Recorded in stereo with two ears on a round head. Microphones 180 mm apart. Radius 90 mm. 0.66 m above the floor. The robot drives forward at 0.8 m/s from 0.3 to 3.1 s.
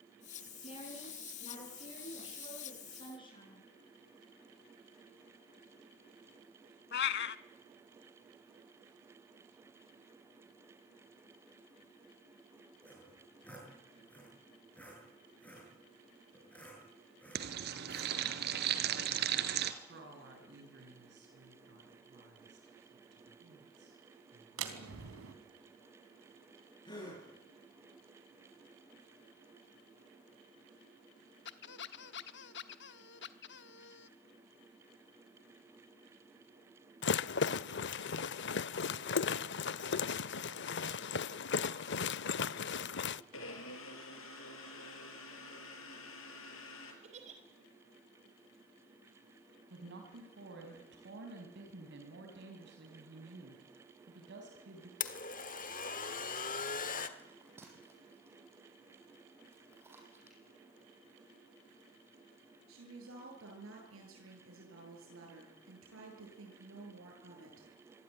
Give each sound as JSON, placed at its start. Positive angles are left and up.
{"t": 0.6, "sound": "a woman speaking", "side_deg": 30, "distance_m": 9.0}
{"t": 6.9, "sound": "a cat meowing", "side_deg": 55, "distance_m": 0.9}
{"t": 12.8, "sound": "sawing", "side_deg": 5, "distance_m": 6.5}
{"t": 17.4, "sound": "frying", "side_deg": -55, "distance_m": 2.0}
{"t": 19.9, "sound": "a woman speaking", "side_deg": -55, "distance_m": 9.0}
{"t": 24.6, "sound": "a door slam", "side_deg": -80, "distance_m": 3.5}
{"t": 26.9, "sound": "a gasp", "side_deg": 25, "distance_m": 10.0}
{"t": 31.4, "sound": "a squeak", "side_deg": 60, "distance_m": 1.1}
{"t": 37.0, "sound": "a rattle", "side_deg": 60, "distance_m": 0.5}
{"t": 43.3, "sound": "a blender", "side_deg": 75, "distance_m": 5.0}
{"t": 47.0, "sound": "a giggle", "side_deg": -35, "distance_m": 4.5}
{"t": 49.7, "sound": "a woman speaking", "side_deg": -60, "distance_m": 4.5}
{"t": 55.0, "sound": "a blender", "side_deg": 40, "distance_m": 1.6}
{"t": 57.2, "sound": "a bell", "side_deg": -10, "distance_m": 6.5}
{"t": 62.7, "sound": "a woman speaking", "side_deg": -75, "distance_m": 10.0}